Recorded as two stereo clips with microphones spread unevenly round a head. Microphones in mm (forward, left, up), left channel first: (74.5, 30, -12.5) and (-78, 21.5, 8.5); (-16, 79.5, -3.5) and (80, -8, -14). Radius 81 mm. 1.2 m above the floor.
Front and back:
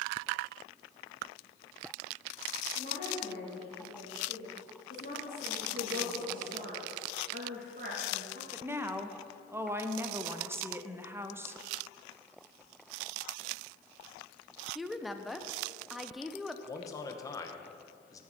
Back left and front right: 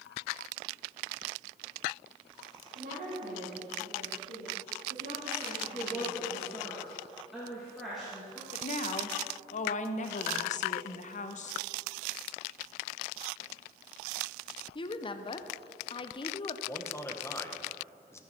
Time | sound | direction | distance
2.8 | a woman speaking | 40° right | 2.5 m
5.7 | a woman speaking | 130° right | 1.4 m
8.5 | a woman speaking | 105° left | 0.8 m
14.8 | a woman speaking | 90° left | 0.5 m
16.7 | a man speaking | 65° left | 1.0 m